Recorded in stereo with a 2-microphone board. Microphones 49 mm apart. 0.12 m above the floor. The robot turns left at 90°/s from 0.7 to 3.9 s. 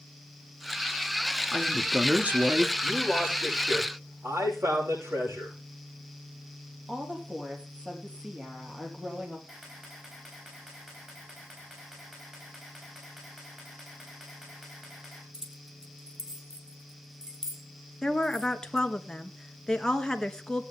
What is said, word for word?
I'm the gunner's wife. You lost your ship. I found the treasure. All the forests of the Sierra are growing up. There were about twelve of them. They all had their school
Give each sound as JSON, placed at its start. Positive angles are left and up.
{"t": 1.5, "sound": "a woman speaking", "azimuth_deg": 15, "distance_m": 1.5}
{"t": 2.8, "sound": "a man speaking", "azimuth_deg": 25, "distance_m": 7.0}
{"t": 6.9, "sound": "a woman speaking", "side_deg": -30, "distance_m": 4.0}
{"t": 9.5, "sound": "a camera shutter", "side_deg": -15, "distance_m": 9.0}
{"t": 15.3, "sound": "keys jangling", "side_deg": -10, "distance_m": 2.5}
{"t": 18.0, "sound": "a woman speaking", "side_deg": 15, "distance_m": 1.4}